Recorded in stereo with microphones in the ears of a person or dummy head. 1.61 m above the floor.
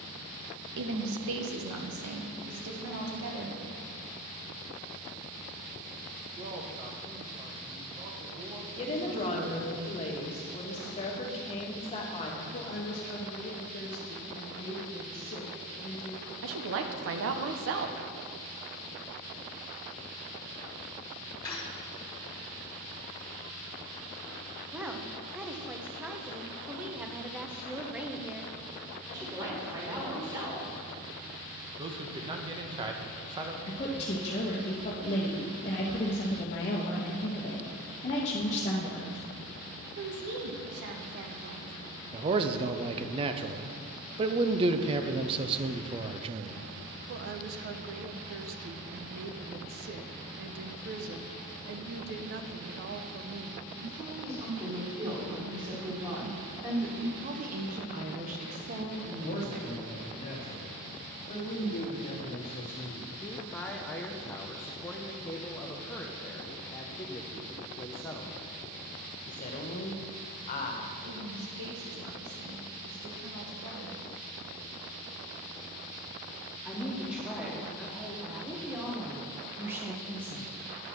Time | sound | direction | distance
0.8 | a woman speaking | 65° right (ahead or behind) | 0.9 m
6.4 | a man speaking | 30° right (ahead or behind) | 1.3 m
8.8 | a woman speaking | 35° left (ahead or behind) | 1.5 m
12.5 | a woman speaking | 45° left (ahead or behind) | 1.1 m
16.4 | a woman speaking | 70° right (ahead or behind) | 0.9 m
21.4 | a squeak | 20° left (ahead or behind) | 2 m
24.7 | a woman speaking | 10° right (ahead or behind) | 0.9 m
29.1 | a woman speaking | 20° right (ahead or behind) | 3 m
31.8 | a man speaking | 25° right (ahead or behind) | 1.0 m
33.7 | a woman speaking | 35° left (ahead or behind) | 1.0 m
40.0 | a woman speaking | 60° right (ahead or behind) | 1.3 m
42.1 | a man speaking | 30° right (ahead or behind) | 0.6 m
47.1 | a woman speaking | 55° right (ahead or behind) | 0.7 m
53.8 | a woman speaking | 30° right (ahead or behind) | 1.8 m
57.2 | a woman speaking | 40° right (ahead or behind) | 1.1 m
59.1 | a man speaking | 40° left (ahead or behind) | 1.5 m
63.2 | a man speaking | 10° left (ahead or behind) | 0.6 m
69.3 | a woman speaking | 40° left (ahead or behind) | 1.0 m
71.0 | a woman speaking | 80° right | 1.7 m
76.7 | a woman speaking | 5° right (ahead or behind) | 2.5 m
78.2 | a woman speaking | 15° right (ahead or behind) | 1.5 m